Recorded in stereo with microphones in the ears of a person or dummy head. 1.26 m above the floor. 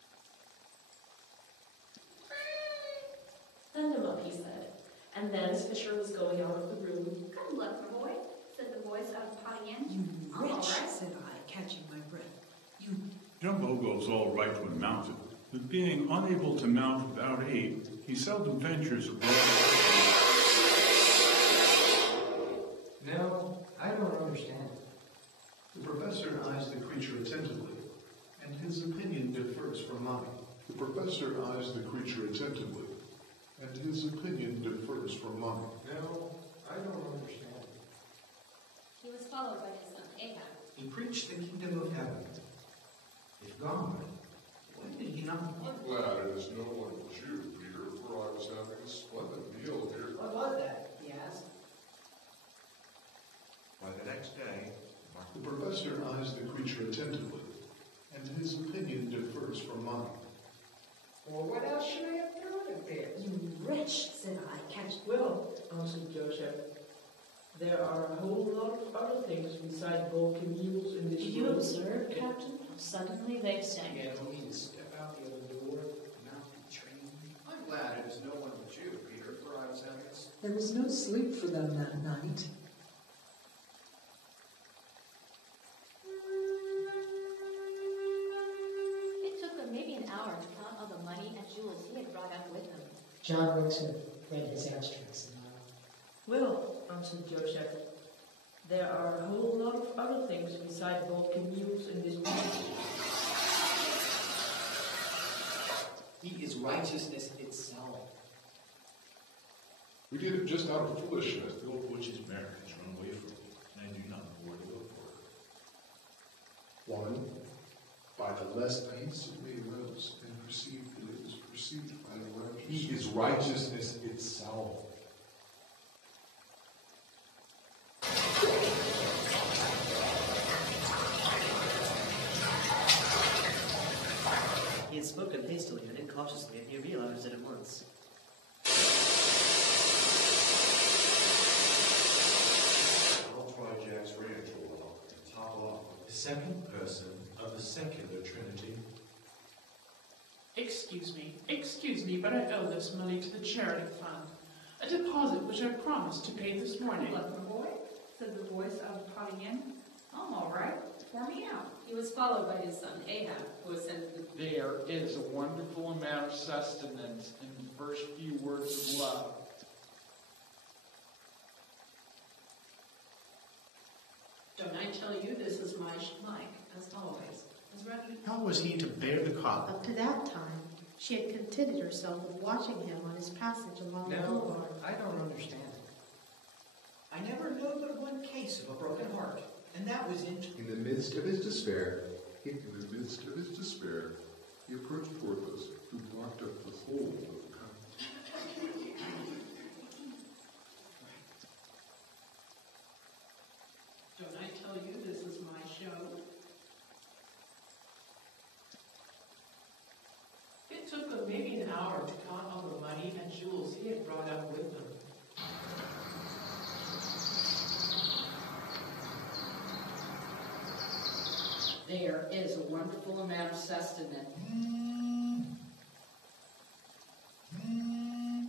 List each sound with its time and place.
2.0 s a cat meowing: 20° right (ahead or behind), 1.0 m
3.7 s a woman speaking: 70° left (ahead or behind), 1.5 m
7.3 s a woman speaking: 80° right, 1.4 m
9.9 s a woman speaking: 80° right, 0.8 m
13.4 s a man speaking: 45° right (ahead or behind), 0.5 m
19.2 s a drill: 75° right (ahead or behind), 1.3 m
23.0 s a man speaking: 75° right (ahead or behind), 1.9 m
25.7 s a man speaking: 70° left (ahead or behind), 1.9 m
30.7 s a man speaking: 25° right (ahead or behind), 0.6 m
35.8 s a man speaking: 65° right (ahead or behind), 2.0 m
39.0 s a woman speaking: 30° left (ahead or behind), 1.2 m
40.8 s a man speaking: 60° right (ahead or behind), 1.7 m
45.6 s a man speaking: 40° right (ahead or behind), 1.6 m
50.2 s a man speaking: 45° right (ahead or behind), 1.1 m
53.8 s a man speaking: 55° left (ahead or behind), 0.7 m
55.3 s a man speaking: 30° left (ahead or behind), 1.0 m
61.2 s a woman speaking: 40° left (ahead or behind), 1.8 m
63.2 s a woman speaking: 20° right (ahead or behind), 1.2 m
65.0 s a woman speaking: 5° right (ahead or behind), 1.0 m
71.2 s a woman speaking: 35° right (ahead or behind), 0.7 m
73.9 s a man speaking: 40° left (ahead or behind), 1.2 m
77.5 s a man speaking: 55° right (ahead or behind), 1.2 m
80.4 s a woman speaking: 20° left (ahead or behind), 0.7 m
86.0 s a flute: 10° left (ahead or behind), 1.0 m
89.2 s a woman speaking: 10° right (ahead or behind), 0.6 m
93.2 s a man speaking: 50° right (ahead or behind), 0.8 m
96.3 s a woman speaking: 80° left, 0.6 m
102.2 s a toilet flushing: 10° right (ahead or behind), 0.7 m
106.2 s a man speaking: 70° right (ahead or behind), 0.9 m
110.1 s a man speaking: 30° left (ahead or behind), 0.7 m
111.6 s a man speaking: 70° left (ahead or behind), 0.7 m
116.9 s a man speaking: 35° right (ahead or behind), 1.7 m
118.9 s a man speaking: 35° left (ahead or behind), 0.9 m
122.7 s a man speaking: centre (ahead or behind), 0.6 m
128.0 s a bird: 55° left (ahead or behind), 1.3 m
134.9 s a man speaking: 65° right (ahead or behind), 0.6 m
138.7 s a hiss: 45° left (ahead or behind), 1.5 m
143.2 s a man speaking: 50° left (ahead or behind), 1.5 m
146.0 s a man speaking: 65° right (ahead or behind), 1.3 m
150.6 s a woman speaking: 55° right (ahead or behind), 0.8 m
156.8 s a woman speaking: 50° right (ahead or behind), 0.6 m
161.9 s a woman speaking: 55° right (ahead or behind), 1.6 m
164.3 s a woman speaking: 5° right (ahead or behind), 0.7 m
168.6 s a dropped coin: 35° right (ahead or behind), 1.1 m
174.6 s a woman speaking: 55° right (ahead or behind), 1.4 m
176.2 s a woman speaking: 55° right (ahead or behind), 1.2 m
178.3 s a man speaking: 80° left, 0.5 m
179.7 s a woman speaking: 60° right (ahead or behind), 0.7 m
184.0 s a man speaking: 60° left (ahead or behind), 0.6 m
187.1 s a man speaking: 65° right (ahead or behind), 1.1 m
190.6 s a man speaking: 5° left (ahead or behind), 0.5 m
192.6 s a man speaking: 85° right, 0.8 m
197.9 s throat clearing: 35° left (ahead or behind), 1.7 m
204.2 s a woman speaking: 80° left, 1.9 m
210.7 s a woman speaking: 50° right (ahead or behind), 1.3 m
215.4 s a bird: 80° left, 0.6 m
221.8 s a woman speaking: 85° right, 1.7 m
224.3 s a phone buzzing: 20° left (ahead or behind), 1.3 m